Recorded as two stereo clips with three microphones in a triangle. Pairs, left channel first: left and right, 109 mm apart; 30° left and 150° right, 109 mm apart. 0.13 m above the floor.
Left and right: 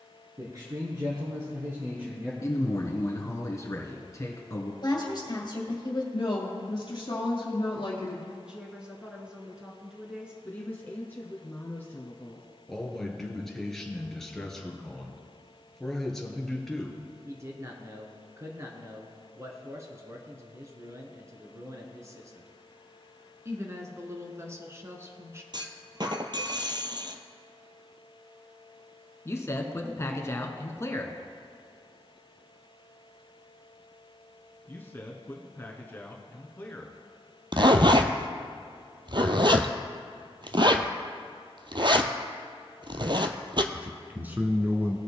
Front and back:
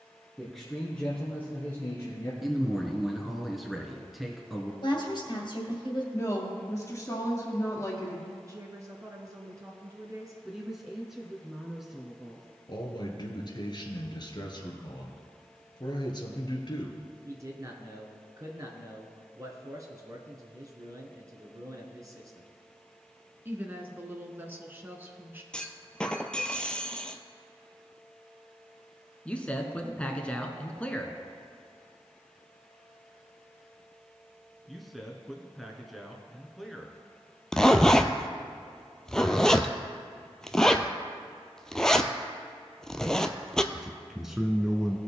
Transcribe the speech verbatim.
The extreme gentleness of his nature yet In the morning, when Hall is ready, take a w- Lazarus answered that he was No, Mister Stallings would not like it. Chambers, I thought I was only talking to a daisy, but he was answered with monosyllables. All my dubitation and distress were gone, for I had something to do. He did not know, could not know, what force was working to his ruin and to the ruin of his system. Even as the little vessel shoves from sh- Yusef put the package out and cleared. Yusef put the package out in the clear. Concern no one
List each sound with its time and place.
0.4 s a man speaking: 60° right, 1.7 m; by 2.3 s 20° right, 2.0 m
2.4 s a man speaking: 120° left, 1.5 m
4.8 s a woman speaking: 55° left, 2 m
6.1 s a woman speaking: 80° left, 1.8 m
8.3 s a woman speaking: 165° right, 1.8 m
10.4 s a woman speaking: 130° left, 1.2 m
12.7 s a man speaking: 5° left, 1.7 m
17.2 s a man speaking: 125° right, 1.6 m
23.4 s a woman speaking: 105° right, 1.2 m
25.5 s a clunk: 50° right, 0.7 m
29.2 s a man speaking: 90° left, 1.2 m
34.7 s a man speaking: 120° left, 1.3 m
37.5 s a zipper: 55° right, 0.6 m
43.7 s a man speaking: 70° right, 1.0 m